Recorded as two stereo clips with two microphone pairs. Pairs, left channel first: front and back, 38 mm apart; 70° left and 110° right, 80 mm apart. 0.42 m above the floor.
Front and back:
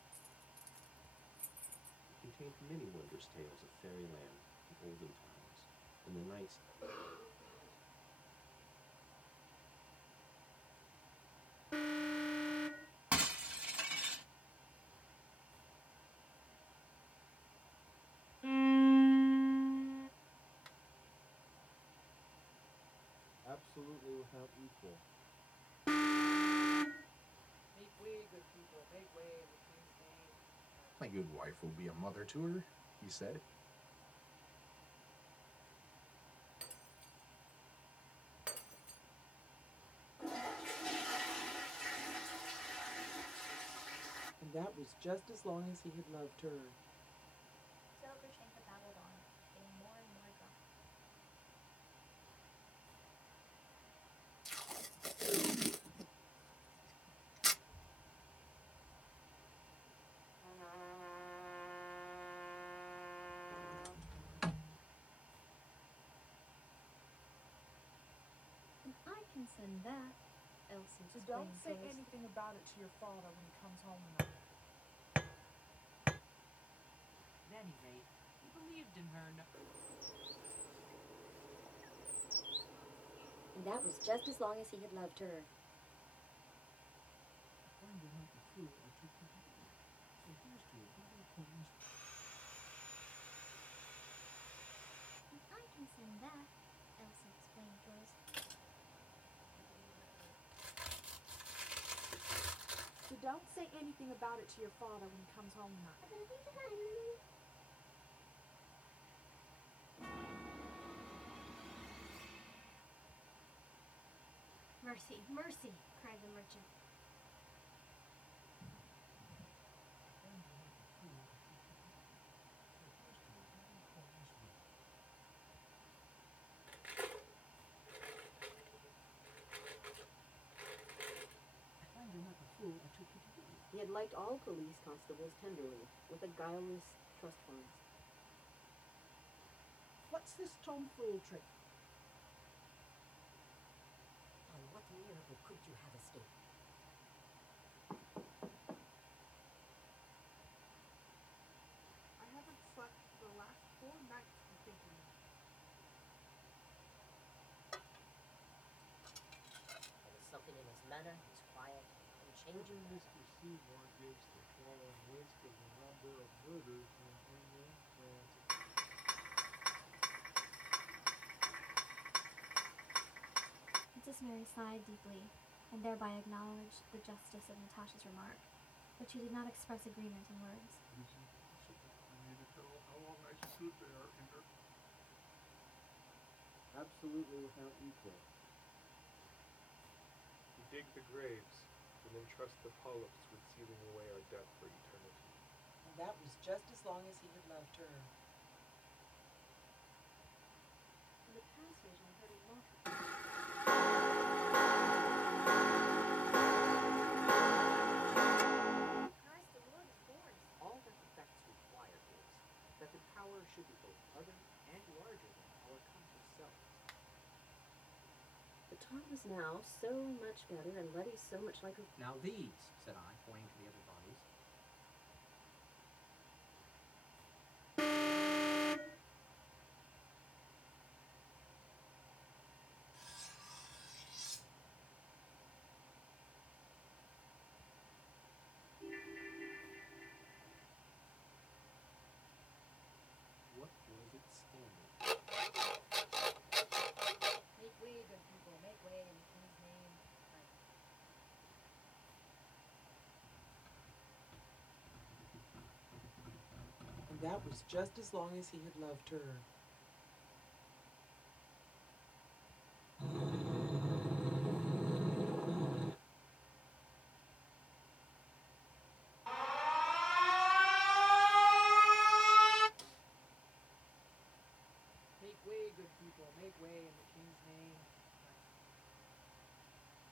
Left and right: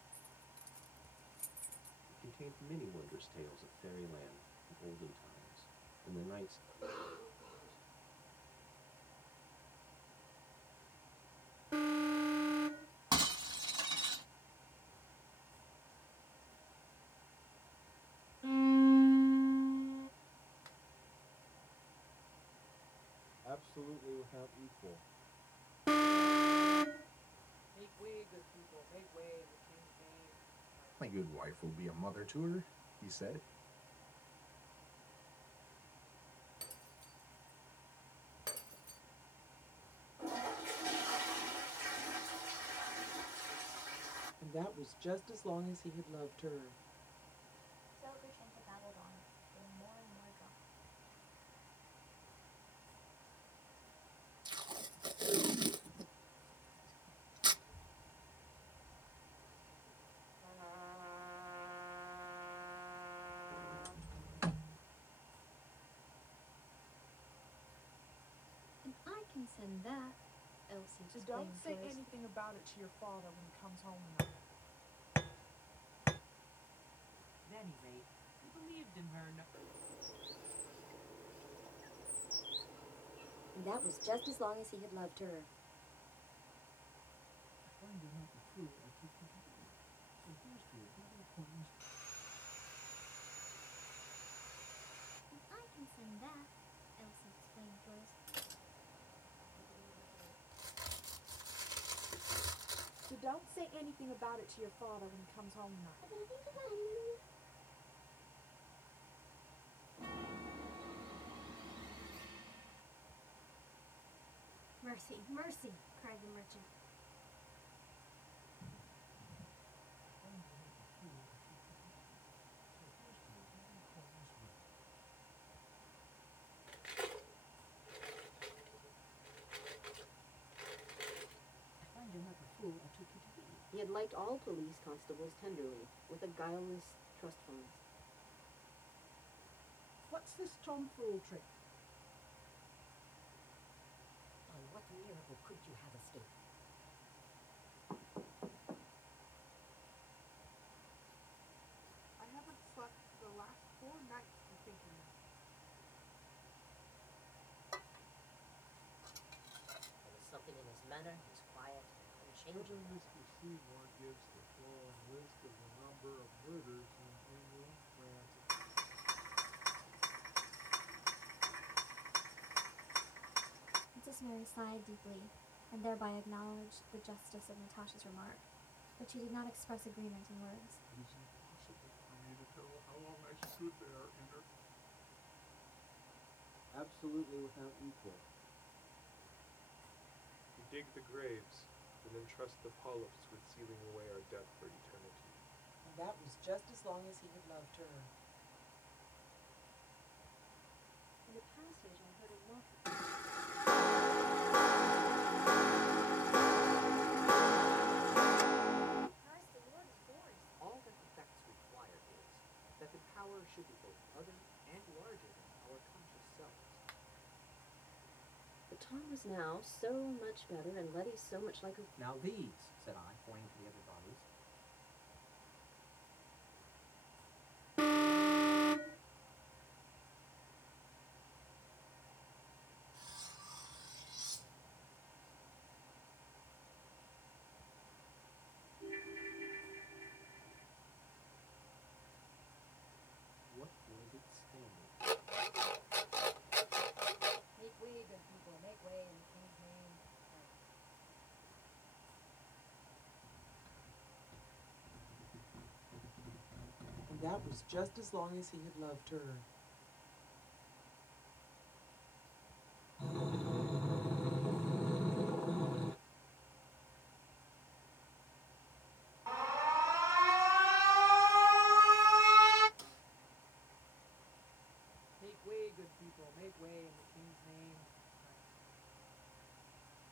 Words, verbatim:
It contained many wondrous tales of fairyland in olden times, and the knights absolutely without equal. Make way, good people, make way, the king's name. My good wife will be a mother to her, he said. And that was just as long as he had loved her. So Grushenka babbled on, getting more and more drunk. I can send that, Elsie. So don't say voice. anything about it to your father when he comes home tonight. At any rate, he believed in her. No and that was just as long as he had loved her. I find it not the truth I keep forgetting. So here's to your brother Tony's. And I can send that, Elsie explained Joyce. So don't say anything about it to your father when he comes home tonight. Mercy, mercy, cried the merchant. He had liked all police constables tenderly, with a guileless trust fund. What's this tomfool trick? By what miracle could you have escaped? I haven't slept for the last four nights in thinking of it. There was something in his manner, his quiet, unchanging. Mister Seymour gives the following list of the number of murders in England, France. Princess Mary sighed deeply, and thereby acknowledged the justice of Natasha's remark, but she did not express agreement in words. It is impossible for me to tell how long I stood there in her. Absolutely without equal. We dig the graves, and then trust the polyps with sealing away our death for eternity. And that was just as long as he had loved her. In the passage, I heard a knock. Christ, the Lord is born. All that the facts require is that the power should be both other and larger than our conscious selves. The time was now so much better, and Letty so much like her. Now these, said I, pointing to the other bodies. What was it standing? Make way, good people, make way in the king's name. And that was just as long as he had loved her. Make way, good people, make way in the king's name.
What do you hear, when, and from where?
0.1 s keys jangling: 110° left, 0.6 m; by 2.0 s 30° right, 0.9 m
2.1 s a man speaking: 90° right, 1.2 m
6.7 s a cough: 10° right, 1.5 m
11.7 s an alarm: 55° right, 1.7 m
13.1 s breaking glass: 130° right, 1.4 m
18.4 s a violin: 140° right, 1.0 m
20.6 s a finger snap: 90° right, 1.3 m
23.4 s a man speaking: 50° right, 1.1 m
25.9 s an alarm: 35° right, 1.0 m
27.7 s a woman speaking: 35° left, 0.9 m
31.0 s a man speaking: 110° right, 0.9 m
36.6 s breaking glass: 125° right, 1.0 m
40.2 s a toilet flushing: 70° right, 1.5 m
44.4 s a woman speaking: 175° left, 0.7 m
48.0 s a woman speaking: 65° right, 1.8 m
54.5 s tape being pulled: 85° right, 0.5 m
57.5 s a child speaking: 105° right, 1.0 m
60.4 s a trumpet: 65° right, 0.8 m
63.5 s a sliding door: 95° right, 0.8 m
68.8 s a woman speaking: 10° right, 1.0 m
71.1 s a woman speaking: straight ahead, 1.1 m
74.2 s hammering: 130° left, 0.6 m
77.5 s a woman speaking: 85° right, 1.0 m
79.5 s a bird: 175° right, 0.7 m
83.5 s a woman speaking: 140° right, 1.7 m
87.7 s a man speaking: 95° right, 1.1 m
91.8 s sawing: 20° left, 1.5 m
95.3 s a woman speaking: 40° left, 1.0 m
98.3 s dishes clattering: 65° right, 1.5 m
100.5 s a crack: 125° right, 1.1 m
103.1 s a woman speaking: 150° right, 0.9 m
106.0 s singing: 95° right, 0.7 m
110.0 s a chime: 95° right, 0.9 m
114.8 s a woman speaking: 65° right, 1.8 m
118.6 s footsteps: 20° left, 1.0 m
120.1 s a man speaking: 60° right, 1.8 m
126.7 s cutlery clinking: 175° left, 0.7 m
131.8 s a man speaking: 140° left, 1.5 m
133.7 s a man speaking: 15° right, 0.9 m
140.1 s a woman speaking: 105° right, 1.0 m
144.5 s a man speaking: 120° left, 1.3 m
147.9 s knocking: 95° right, 0.7 m
152.2 s a woman speaking: 15° left, 0.8 m
157.7 s dishes clattering: 75° right, 1.3 m
160.0 s a man speaking: 40° right, 1.2 m
162.5 s a man speaking: 105° right, 1.3 m
168.5 s a rattle: 150° right, 0.7 m
173.9 s a woman speaking: 40° left, 0.9 m
180.9 s a man speaking: 5° right, 1.6 m
183.4 s writing: 60° right, 0.6 m
186.7 s a man speaking: 10° right, 1.1 m
190.6 s a man speaking: 30° right, 0.9 m
195.8 s a woman speaking: 75° right, 1.8 m
201.3 s a woman speaking: 40° right, 1.3 m
202.8 s a chime: 20° left, 0.6 m
209.2 s a woman speaking: 130° right, 1.4 m
210.6 s a man speaking: 165° right, 0.9 m
216.9 s a finger snap: 85° right, 0.7 m
218.7 s a woman speaking: 10° left, 0.9 m
222.0 s a man speaking: 95° right, 1.2 m
227.8 s an alarm: 75° right, 1.4 m
232.9 s cutlery clinking: 105° right, 1.0 m
238.8 s a ringtone: 110° right, 1.1 m
243.5 s a man speaking: 110° right, 0.8 m
245.0 s an alarm clock: 90° left, 0.6 m
247.6 s a woman speaking: 95° right, 1.0 m
253.2 s cutlery clinking: 75° right, 1.4 m
257.1 s a woman speaking: 85° right, 1.8 m
263.0 s breathing: 150° left, 1.6 m
269.3 s an alarm: 85° right, 0.5 m
272.8 s a snare drum: 125° right, 1.4 m
275.2 s a woman speaking: 140° right, 0.8 m